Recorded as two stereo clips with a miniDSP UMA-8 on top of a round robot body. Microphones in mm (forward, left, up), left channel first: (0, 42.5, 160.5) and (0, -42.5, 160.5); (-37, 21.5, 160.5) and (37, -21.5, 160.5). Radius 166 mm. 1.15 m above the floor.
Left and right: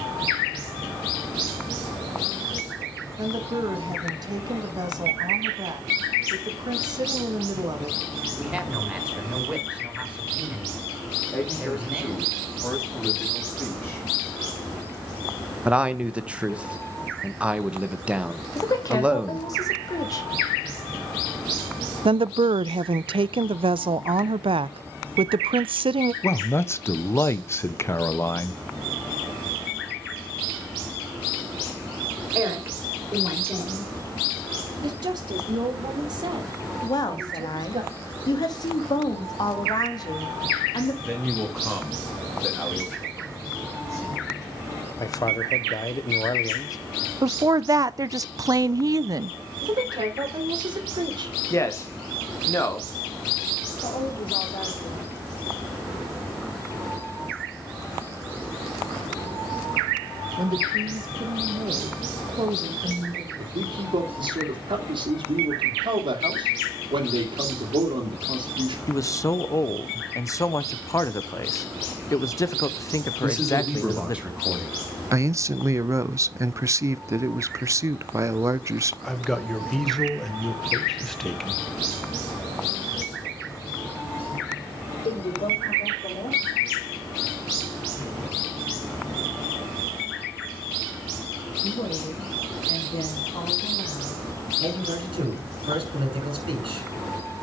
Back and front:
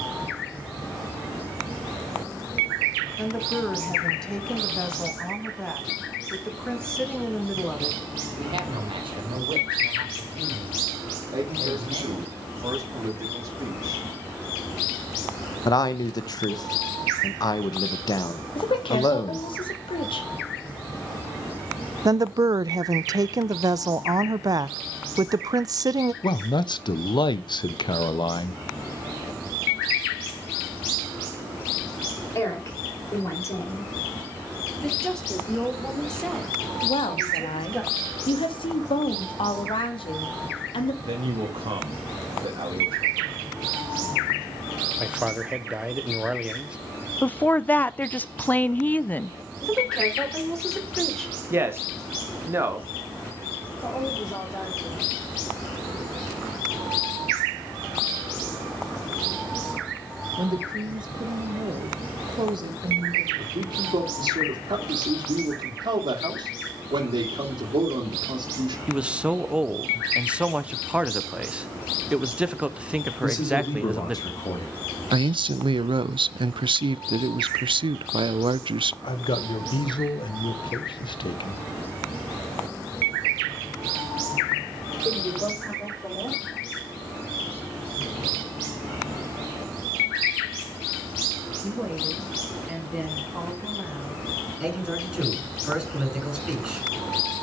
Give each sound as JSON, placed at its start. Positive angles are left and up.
{"t": 3.2, "sound": "a woman speaking", "azimuth_deg": -130, "distance_m": 2.5}
{"t": 8.4, "sound": "a man speaking", "azimuth_deg": -10, "distance_m": 3.0}
{"t": 11.3, "sound": "a man speaking", "azimuth_deg": 20, "distance_m": 3.5}
{"t": 15.7, "sound": "a man speaking", "azimuth_deg": -165, "distance_m": 1.0}
{"t": 18.6, "sound": "a woman speaking", "azimuth_deg": 140, "distance_m": 3.0}
{"t": 22.1, "sound": "a woman speaking", "azimuth_deg": -75, "distance_m": 0.5}
{"t": 26.2, "sound": "a man speaking", "azimuth_deg": 145, "distance_m": 1.0}
{"t": 32.4, "sound": "a woman speaking", "azimuth_deg": -155, "distance_m": 5.0}
{"t": 34.8, "sound": "a woman speaking", "azimuth_deg": -130, "distance_m": 3.5}
{"t": 36.8, "sound": "a woman speaking", "azimuth_deg": 130, "distance_m": 2.0}
{"t": 41.0, "sound": "a man speaking", "azimuth_deg": 0, "distance_m": 2.0}
{"t": 45.0, "sound": "a man speaking", "azimuth_deg": 45, "distance_m": 1.1}
{"t": 47.2, "sound": "a woman speaking", "azimuth_deg": -140, "distance_m": 0.5}
{"t": 49.6, "sound": "a woman speaking", "azimuth_deg": -125, "distance_m": 4.5}
{"t": 51.5, "sound": "a man speaking", "azimuth_deg": 35, "distance_m": 2.0}
{"t": 53.8, "sound": "a woman speaking", "azimuth_deg": 90, "distance_m": 3.0}
{"t": 60.4, "sound": "a woman speaking", "azimuth_deg": -60, "distance_m": 1.8}
{"t": 63.4, "sound": "a man speaking", "azimuth_deg": -65, "distance_m": 2.5}
{"t": 68.9, "sound": "a man speaking", "azimuth_deg": 45, "distance_m": 1.0}
{"t": 73.2, "sound": "a man speaking", "azimuth_deg": -165, "distance_m": 2.5}
{"t": 75.1, "sound": "a man speaking", "azimuth_deg": -35, "distance_m": 0.6}
{"t": 79.0, "sound": "a man speaking", "azimuth_deg": 175, "distance_m": 1.1}
{"t": 85.0, "sound": "a woman speaking", "azimuth_deg": 85, "distance_m": 4.0}
{"t": 91.6, "sound": "a woman speaking", "azimuth_deg": 50, "distance_m": 2.5}
{"t": 94.6, "sound": "a man speaking", "azimuth_deg": -110, "distance_m": 6.0}